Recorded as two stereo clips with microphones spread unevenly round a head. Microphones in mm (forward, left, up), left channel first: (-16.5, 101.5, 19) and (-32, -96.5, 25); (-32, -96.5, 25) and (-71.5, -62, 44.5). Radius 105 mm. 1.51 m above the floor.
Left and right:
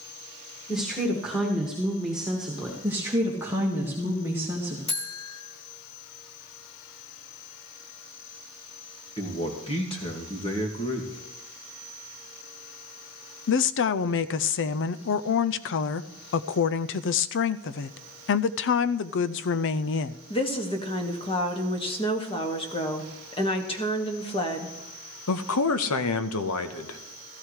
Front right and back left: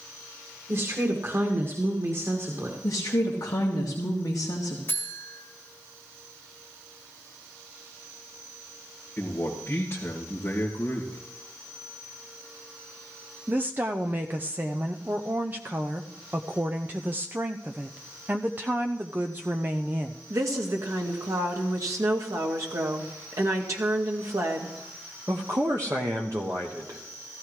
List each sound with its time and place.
0.7 s a woman speaking: straight behind, 2.0 m
2.8 s a woman speaking: 15° right, 1.8 m
4.9 s a buzzer: 40° left, 1.4 m
9.2 s a man speaking: 20° left, 2 m
13.5 s a woman speaking: 65° left, 0.5 m
20.3 s a woman speaking: 150° left, 1.9 m
25.3 s a man speaking: 85° left, 1.0 m